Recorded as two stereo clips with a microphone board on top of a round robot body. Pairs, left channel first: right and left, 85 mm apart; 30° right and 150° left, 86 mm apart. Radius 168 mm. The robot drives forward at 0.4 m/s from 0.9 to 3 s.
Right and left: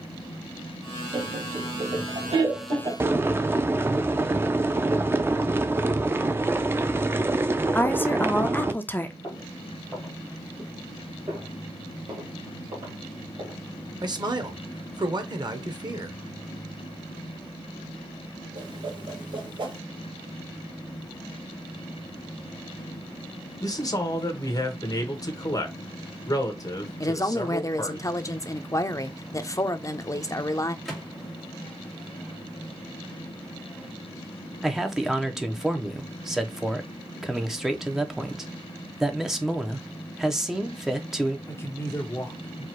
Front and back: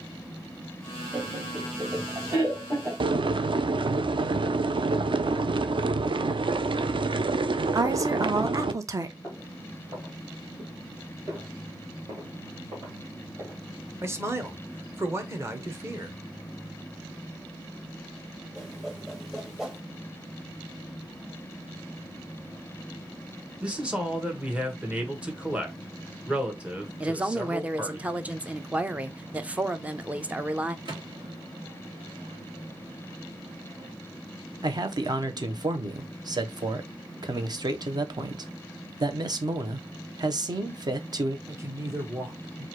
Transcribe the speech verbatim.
Ours are all apple tart. I smiled, for what had I to fear? This is all that we have been able to collect, relative to It is only where there is intelligence and inquiry that four of them at least are reliable. I have the honor to inform you, said Fort, coming straight to the point, that Miss Mona has seen fit to... I can neither walk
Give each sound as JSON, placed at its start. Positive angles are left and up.
{"t": 1.1, "sound": "laughter", "azimuth_deg": 70, "distance_m": 2.5}
{"t": 3.0, "sound": "boiling", "azimuth_deg": 155, "distance_m": 0.6}
{"t": 7.7, "sound": "a woman speaking", "azimuth_deg": -155, "distance_m": 0.6}
{"t": 9.2, "sound": "footsteps", "azimuth_deg": -125, "distance_m": 1.2}
{"t": 14.0, "sound": "a man speaking", "azimuth_deg": 100, "distance_m": 1.1}
{"t": 18.6, "sound": "a whoosh", "azimuth_deg": 65, "distance_m": 2.5}
{"t": 23.6, "sound": "a man speaking", "azimuth_deg": -130, "distance_m": 1.4}
{"t": 27.0, "sound": "a woman speaking", "azimuth_deg": -135, "distance_m": 0.7}
{"t": 30.9, "sound": "a microwave", "azimuth_deg": 180, "distance_m": 1.4}
{"t": 34.6, "sound": "a man speaking", "azimuth_deg": 175, "distance_m": 1.0}
{"t": 41.5, "sound": "a man speaking", "azimuth_deg": -150, "distance_m": 1.3}